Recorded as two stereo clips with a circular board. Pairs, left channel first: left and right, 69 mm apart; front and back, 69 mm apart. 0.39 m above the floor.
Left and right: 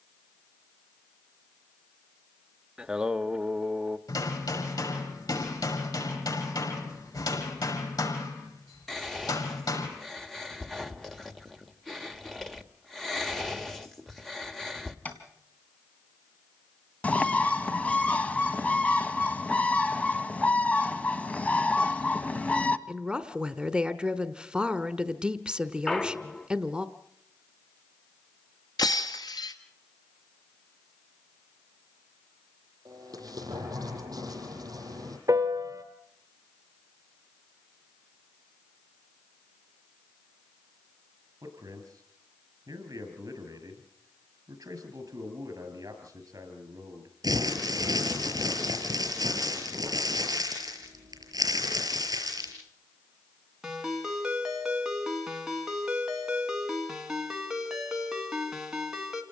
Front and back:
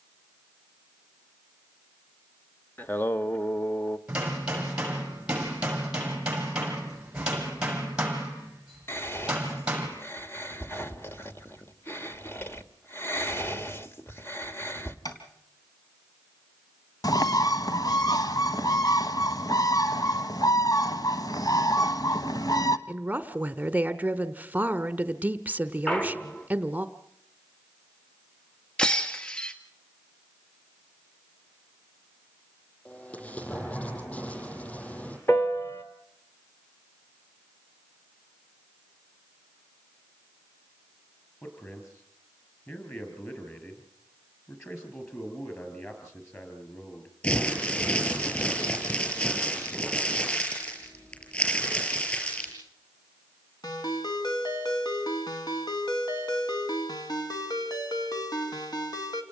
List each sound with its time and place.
2.8 s singing: 15° right, 1.0 m
4.1 s hammering: 105° left, 6.5 m
8.9 s whispering: 5° left, 1.6 m
15.1 s tapping: 20° left, 3.5 m
17.0 s a bird: 20° left, 1.2 m
22.9 s a woman speaking: 150° right, 1.2 m
25.9 s a clunk: 40° left, 1.1 m
28.8 s breaking glass: 75° left, 1.4 m
32.9 s an explosion: 65° right, 10 m
35.3 s a piano: 60° right, 1.7 m
41.4 s a man speaking: 60° right, 6.5 m
47.2 s crumpling: 70° right, 5.5 m
53.6 s a ringtone: 10° right, 2.5 m